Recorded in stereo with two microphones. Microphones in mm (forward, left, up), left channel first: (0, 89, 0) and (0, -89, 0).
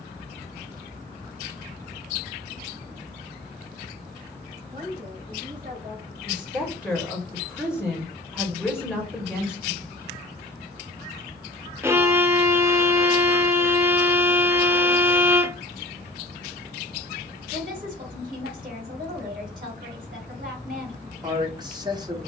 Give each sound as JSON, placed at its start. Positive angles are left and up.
{"t": 4.7, "sound": "a woman speaking", "side_deg": -30, "distance_m": 2.5}
{"t": 6.3, "sound": "a woman speaking", "side_deg": -5, "distance_m": 1.3}
{"t": 11.8, "sound": "a violin", "side_deg": -15, "distance_m": 0.5}
{"t": 17.5, "sound": "a woman speaking", "side_deg": -50, "distance_m": 2.0}
{"t": 21.2, "sound": "a man speaking", "side_deg": -25, "distance_m": 0.9}